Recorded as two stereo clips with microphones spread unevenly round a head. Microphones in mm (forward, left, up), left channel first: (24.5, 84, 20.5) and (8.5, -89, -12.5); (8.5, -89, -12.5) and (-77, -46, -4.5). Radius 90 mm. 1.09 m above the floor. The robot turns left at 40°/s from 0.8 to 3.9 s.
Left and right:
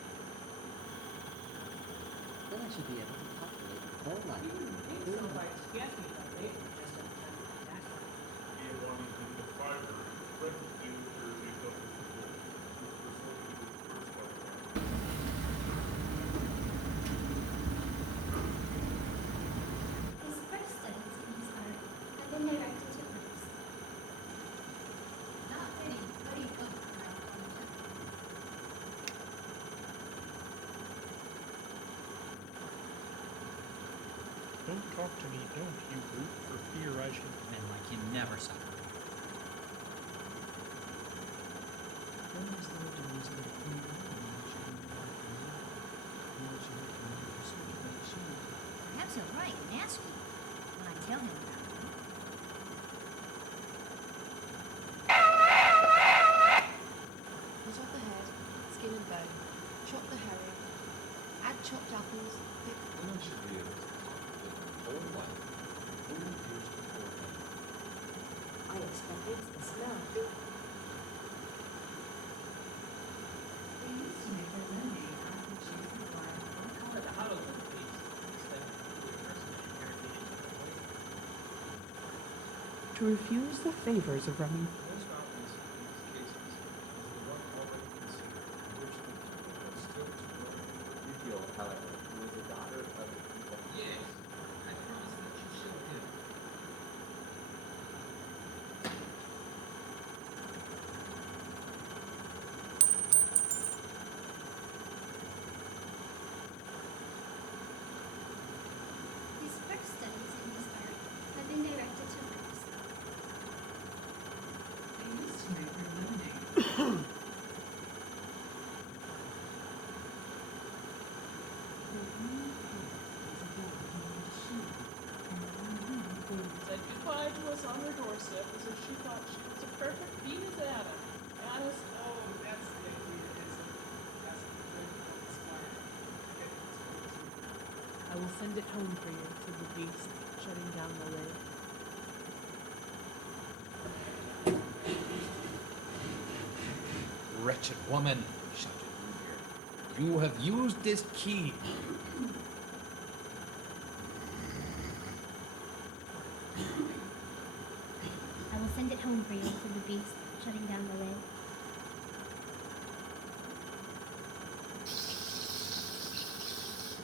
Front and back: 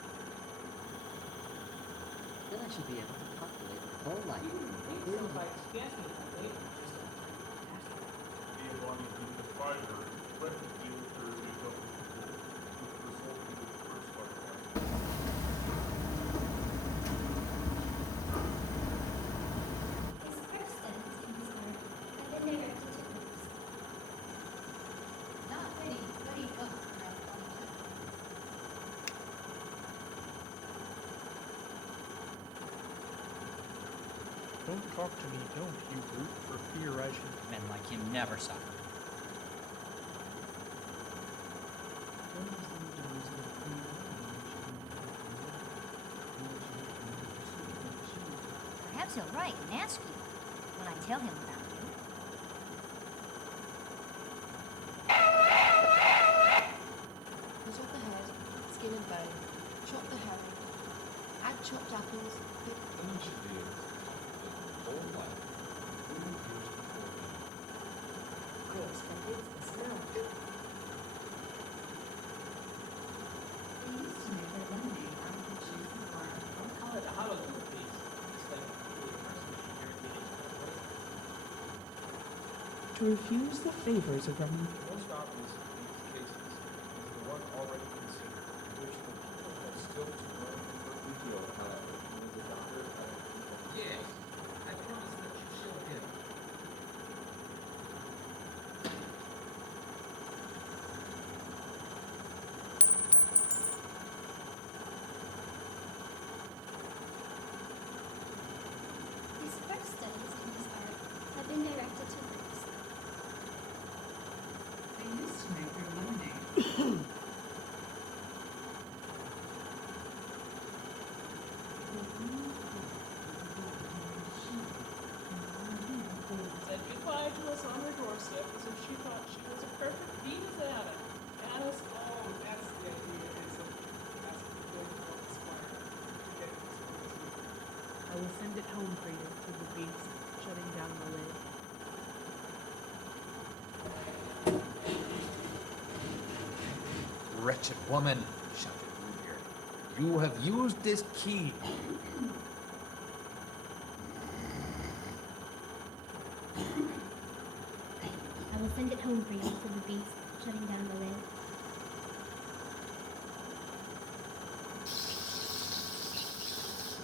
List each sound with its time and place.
2.5 s a man speaking: 45° right, 0.9 m; by 5.4 s 105° right, 0.9 m
4.4 s a woman speaking: 50° right, 3 m
5.7 s a man speaking: 40° right, 4 m
8.6 s a man speaking: 50° right, 5 m
14.8 s hammering: 80° right, 1.2 m
20.2 s a woman speaking: 25° left, 4 m
25.5 s a woman speaking: 70° right, 5.5 m
29.1 s a finger snap: 90° right, 0.6 m
34.7 s a man speaking: 70° right, 0.7 m
37.5 s a man speaking: 115° right, 1.3 m
42.3 s a woman speaking: 65° left, 1.0 m
48.8 s a woman speaking: 125° right, 1.1 m
55.1 s a scream: 10° right, 1.8 m
57.7 s a woman speaking: 45° right, 1.3 m
63.0 s a man speaking: 30° right, 3.5 m
68.7 s a woman speaking: 25° left, 3 m
70.2 s a cowbell: 70° right, 0.7 m
73.8 s a woman speaking: 50° right, 6.5 m
76.5 s a man speaking: 60° right, 4.5 m
83.0 s a woman speaking: 20° right, 0.8 m
84.8 s a man speaking: 95° right, 2 m
91.0 s a man speaking: 20° right, 1.5 m
93.7 s a man speaking: 90° right, 9 m
98.8 s a gunshot: 5° left, 2.0 m
102.8 s a clink: 105° right, 0.5 m
109.4 s a woman speaking: 55° right, 3 m
115.0 s a woman speaking: 90° right, 5 m
116.6 s a cough: 5° right, 0.7 m
121.9 s a woman speaking: 40° left, 1.8 m
126.6 s a woman speaking: 30° right, 2.5 m
131.9 s a woman speaking: 55° right, 3.5 m
138.1 s a woman speaking: 30° left, 0.7 m
143.8 s cutlery clinking: 40° right, 2 m
147.3 s a man speaking: 65° right, 0.8 m
151.6 s a cough: 85° right, 7 m
158.5 s a woman speaking: 140° left, 0.9 m
164.9 s frying: 90° right, 10 m